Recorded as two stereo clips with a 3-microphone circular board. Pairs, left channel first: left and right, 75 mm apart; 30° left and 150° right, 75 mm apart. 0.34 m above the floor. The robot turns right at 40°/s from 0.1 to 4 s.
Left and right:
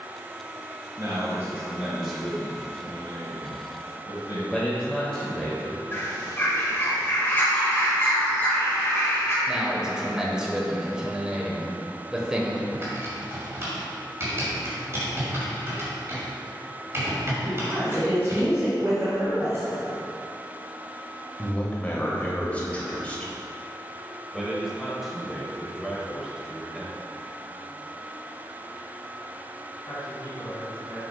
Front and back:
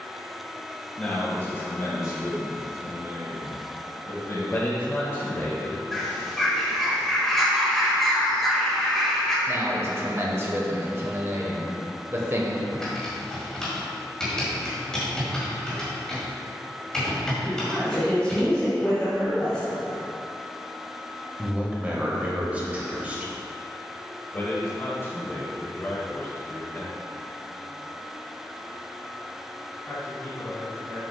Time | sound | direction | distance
1.0 | a man speaking | 45° right | 2 m
4.5 | a man speaking | 20° left | 0.9 m
5.9 | a bird | 110° left | 1.4 m
9.5 | a man speaking | 165° right | 1.0 m
12.7 | typing on a keyboard | 50° right | 2 m
17.4 | a woman speaking | 40° right | 1.6 m
21.4 | a man speaking | 150° left | 1.3 m
24.3 | a man speaking | 5° right | 1.5 m
29.9 | a man speaking | 95° left | 2 m